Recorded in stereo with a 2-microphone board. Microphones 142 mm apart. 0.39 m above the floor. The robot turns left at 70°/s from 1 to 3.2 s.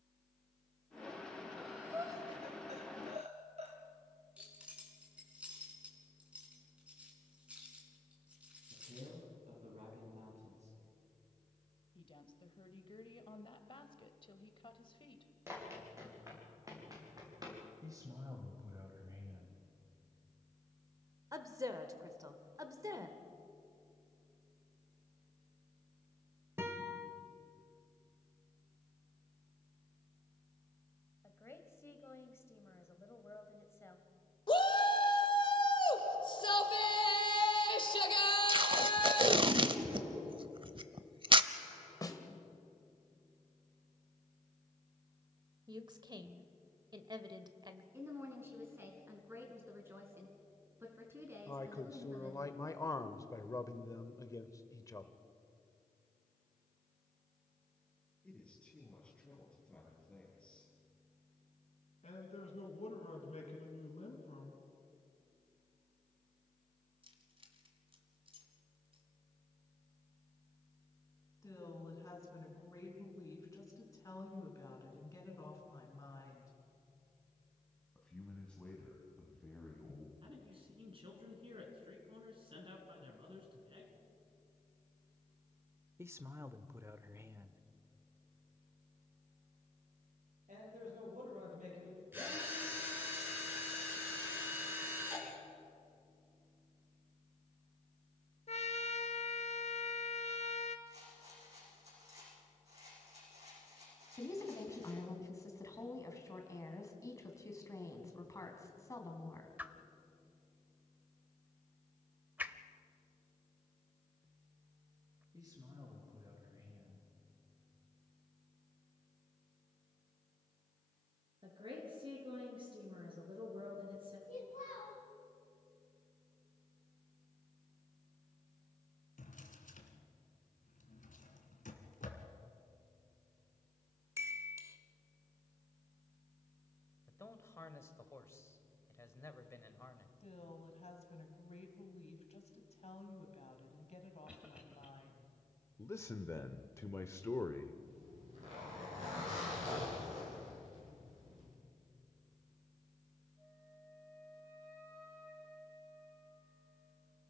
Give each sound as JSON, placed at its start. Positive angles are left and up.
{"t": 1.6, "sound": "breathing", "side_deg": 5, "distance_m": 2.5}
{"t": 4.4, "sound": "keys jangling", "side_deg": -10, "distance_m": 3.0}
{"t": 8.7, "sound": "a man speaking", "side_deg": -60, "distance_m": 4.5}
{"t": 11.9, "sound": "a woman speaking", "side_deg": 40, "distance_m": 1.5}
{"t": 15.5, "sound": "running footsteps", "side_deg": -20, "distance_m": 6.5}
{"t": 17.8, "sound": "a man speaking", "side_deg": -25, "distance_m": 2.0}
{"t": 21.3, "sound": "a woman speaking", "side_deg": -25, "distance_m": 1.2}
{"t": 26.6, "sound": "a guitar", "side_deg": -15, "distance_m": 1.7}
{"t": 31.2, "sound": "a woman speaking", "side_deg": 20, "distance_m": 1.9}
{"t": 34.5, "sound": "a shout", "side_deg": 40, "distance_m": 1.7}
{"t": 38.5, "sound": "tape being pulled", "side_deg": -40, "distance_m": 0.7}
{"t": 42.0, "sound": "a snare drum", "side_deg": 30, "distance_m": 1.7}
{"t": 45.7, "sound": "a woman speaking", "side_deg": -30, "distance_m": 1.3}
{"t": 47.9, "sound": "a woman speaking", "side_deg": -20, "distance_m": 3.5}
{"t": 51.5, "sound": "a man speaking", "side_deg": 25, "distance_m": 1.2}
{"t": 58.2, "sound": "a man speaking", "side_deg": 10, "distance_m": 9.0}
{"t": 62.0, "sound": "a man speaking", "side_deg": 55, "distance_m": 3.5}
{"t": 67.0, "sound": "keys jangling", "side_deg": -40, "distance_m": 1.8}
{"t": 71.4, "sound": "a woman speaking", "side_deg": 25, "distance_m": 5.0}
{"t": 78.0, "sound": "a man speaking", "side_deg": 10, "distance_m": 2.5}
{"t": 80.2, "sound": "a man speaking", "side_deg": -40, "distance_m": 4.5}
{"t": 86.0, "sound": "a man speaking", "side_deg": -20, "distance_m": 0.8}
{"t": 90.5, "sound": "a man speaking", "side_deg": -75, "distance_m": 9.0}
{"t": 92.1, "sound": "a drill", "side_deg": -15, "distance_m": 6.0}
{"t": 98.5, "sound": "a trumpet", "side_deg": 55, "distance_m": 1.2}
{"t": 100.9, "sound": "a rattle", "side_deg": -55, "distance_m": 9.5}
{"t": 104.2, "sound": "a woman speaking", "side_deg": 25, "distance_m": 3.0}
{"t": 109.6, "sound": "a whoosh", "side_deg": -10, "distance_m": 0.9}
{"t": 115.3, "sound": "a man speaking", "side_deg": -30, "distance_m": 7.0}
{"t": 121.4, "sound": "a woman speaking", "side_deg": -40, "distance_m": 5.5}
{"t": 124.3, "sound": "a child speaking", "side_deg": 75, "distance_m": 2.5}
{"t": 129.2, "sound": "a drawer", "side_deg": 75, "distance_m": 1.7}
{"t": 134.2, "sound": "a chime", "side_deg": -20, "distance_m": 1.2}
{"t": 137.1, "sound": "a man speaking", "side_deg": 20, "distance_m": 1.4}
{"t": 140.2, "sound": "a woman speaking", "side_deg": 55, "distance_m": 2.5}
{"t": 144.3, "sound": "a cough", "side_deg": -10, "distance_m": 1.5}
{"t": 145.8, "sound": "a man speaking", "side_deg": 20, "distance_m": 0.8}
{"t": 147.8, "sound": "a zipper", "side_deg": -65, "distance_m": 9.0}
{"t": 153.4, "sound": "a flute", "side_deg": -25, "distance_m": 7.0}